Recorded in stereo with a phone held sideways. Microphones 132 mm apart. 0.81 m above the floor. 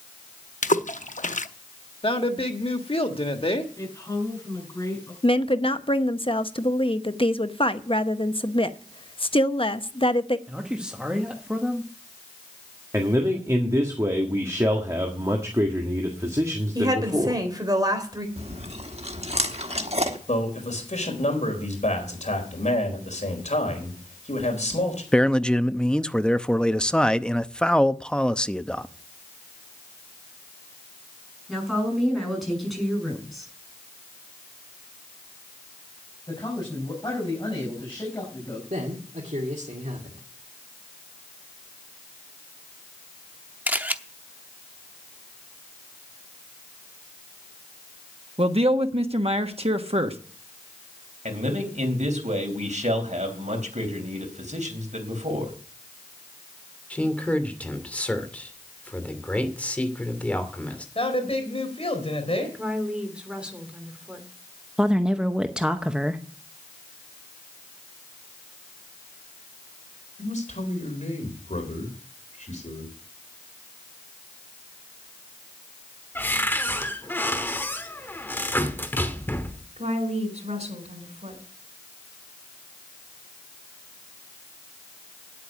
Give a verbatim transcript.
Found a big new field, didn't they? It hung from a great... Men could not bring themselves to believe that these would fight rather than submit. Still less that if they... And aren't you sorry for them? And living in this way, we shall have much greater need of physicians than before. He had been saying for the last three... Though if a sufficient number of these bats attacked a man at the same time, he would have small... Fair and legitimate means were therefore laid aside and a foul policy adopted. Now follow me and I will take you to your rooms. The congressmen were utterly unable to shake off the goat. Then, a curious thing happened. We'll deal with Mister Myers' tear first. And living in this way, we shall have much greater need of physicians than before. She encouraged him to search for the great secret of the alchemist. Found a big new field, didn't they? Dry leaves rustled underfoot. Father never would talk of her. You must tell me your name, brother, she said. Dry leaves rustled underfoot.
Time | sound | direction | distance
0.6 | a splash | 85° left | 0.7 m
2.0 | a woman speaking | 50° left (ahead or behind) | 1.5 m
3.8 | a woman speaking | 25° left (ahead or behind) | 8 m
5.2 | a woman speaking | 45° left (ahead or behind) | 0.7 m
10.5 | a man speaking | 5° right (ahead or behind) | 1.4 m
12.9 | a man speaking | 25° right (ahead or behind) | 1.7 m
16.8 | a woman speaking | 30° right (ahead or behind) | 3.5 m
18.4 | chewing | 55° right (ahead or behind) | 1.3 m
20.3 | a man speaking | 70° left (ahead or behind) | 4 m
25.1 | a man speaking | 5° left (ahead or behind) | 0.6 m
31.5 | a woman speaking | centre (ahead or behind) | 6.5 m
36.3 | a man speaking | 30° left (ahead or behind) | 5.5 m
38.7 | a man speaking | 70° right (ahead or behind) | 2.0 m
43.7 | a camera shutter | 15° right (ahead or behind) | 0.8 m
48.4 | a man speaking | 55° right (ahead or behind) | 1.1 m
51.2 | a man speaking | 70° right (ahead or behind) | 3.5 m
56.9 | a man speaking | 10° left (ahead or behind) | 2.5 m
61.0 | a woman speaking | 50° left (ahead or behind) | 4 m
62.5 | a woman speaking | 10° right (ahead or behind) | 3 m
64.8 | a woman speaking | 5° right (ahead or behind) | 0.8 m
70.2 | a man speaking | 75° left (ahead or behind) | 4 m
76.2 | a cupboard door | 15° left (ahead or behind) | 1.2 m
79.8 | a woman speaking | 65° right (ahead or behind) | 3.5 m